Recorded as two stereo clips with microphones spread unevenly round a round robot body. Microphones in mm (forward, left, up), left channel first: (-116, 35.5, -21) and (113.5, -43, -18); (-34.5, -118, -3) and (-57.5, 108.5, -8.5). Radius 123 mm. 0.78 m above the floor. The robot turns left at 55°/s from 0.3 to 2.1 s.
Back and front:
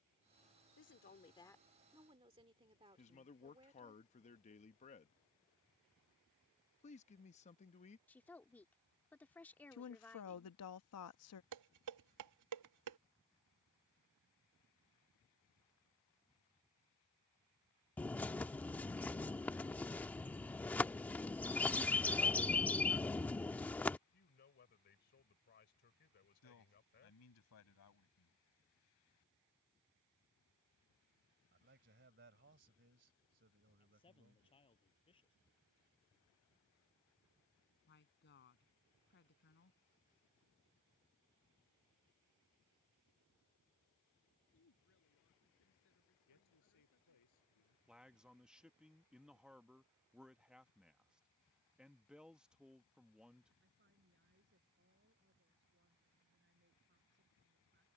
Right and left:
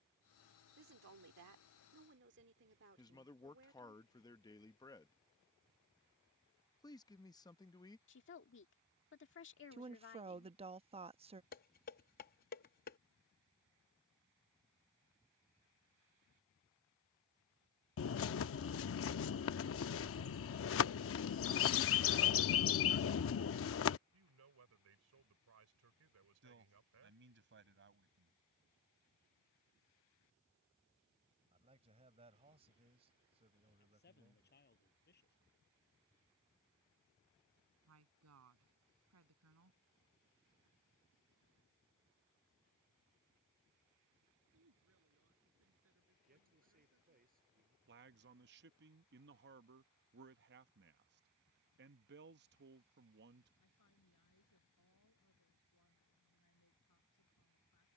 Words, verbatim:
It isn't only that. No one knows anything about His him. mother worked hard for their daily bread. Please give me something to eat. She felt weak, but the fresh air was reviving. To and fro, the dull thoughts circled. Turkey that was Still, hanging up there? I mean to fight it out with you. I'd like to have that horse of his, said the older representative. Seven, the child was vicious. My God, cried the colonel. Get to a safe place. Flags on the shipping in the harbor were at half-mast, and bells tolled from one to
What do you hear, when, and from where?
0.8 s a woman speaking: 125° left; by 4.0 s 50° left
3.0 s a man speaking: 150° right
8.1 s a woman speaking: 115° right
9.7 s a woman speaking: 155° left
11.5 s dishes clattering: 30° right
18.0 s a bird: 115° right
24.1 s a man speaking: 110° left
26.4 s a man speaking: 135° left
31.5 s a man speaking: 30° left
33.8 s a man speaking: 130° right
37.9 s a woman speaking: 115° left
44.5 s a woman speaking: 120° left
46.2 s a man speaking: 150° left
47.9 s a man speaking: 65° left
53.6 s a woman speaking: 65° right